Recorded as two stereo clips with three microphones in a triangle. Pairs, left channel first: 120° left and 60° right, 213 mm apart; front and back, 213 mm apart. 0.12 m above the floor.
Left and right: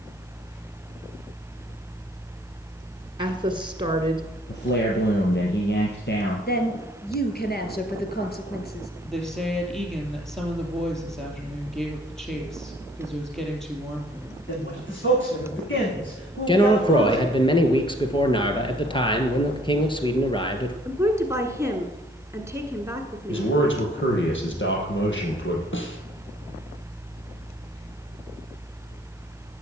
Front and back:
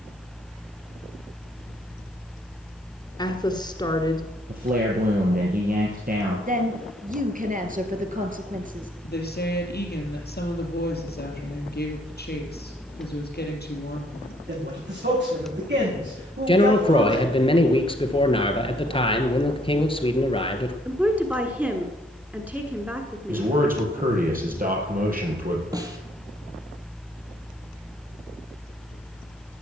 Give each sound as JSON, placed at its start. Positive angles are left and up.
{"t": 3.2, "sound": "a woman speaking", "azimuth_deg": -35, "distance_m": 1.5}
{"t": 4.5, "sound": "a man speaking", "azimuth_deg": 140, "distance_m": 2.5}
{"t": 6.5, "sound": "a woman speaking", "azimuth_deg": 140, "distance_m": 2.5}
{"t": 9.0, "sound": "a woman speaking", "azimuth_deg": 30, "distance_m": 3.5}
{"t": 14.5, "sound": "a man speaking", "azimuth_deg": 145, "distance_m": 8.5}
{"t": 16.5, "sound": "a man speaking", "azimuth_deg": 60, "distance_m": 2.0}
{"t": 20.9, "sound": "a woman speaking", "azimuth_deg": -110, "distance_m": 1.4}
{"t": 23.3, "sound": "a man speaking", "azimuth_deg": 135, "distance_m": 4.5}
{"t": 25.7, "sound": "a snare drum", "azimuth_deg": 110, "distance_m": 2.0}